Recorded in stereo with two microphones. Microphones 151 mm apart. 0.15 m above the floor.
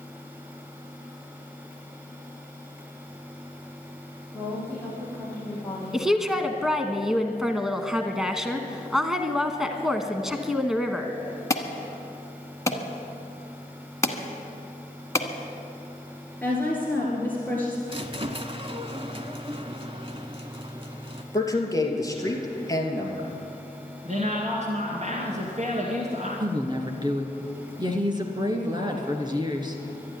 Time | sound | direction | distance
4.3 | a woman speaking | 10° left (ahead or behind) | 6.5 m
5.9 | a woman speaking | 5° right (ahead or behind) | 1.1 m
11.5 | an alarm | 20° left (ahead or behind) | 1.2 m
16.4 | a woman speaking | 10° left (ahead or behind) | 2.5 m
17.9 | a squeak | 35° right (ahead or behind) | 0.8 m
21.3 | a man speaking | 20° left (ahead or behind) | 3 m
24.1 | a woman speaking | 50° right (ahead or behind) | 2.5 m
26.4 | a woman speaking | 30° right (ahead or behind) | 1.9 m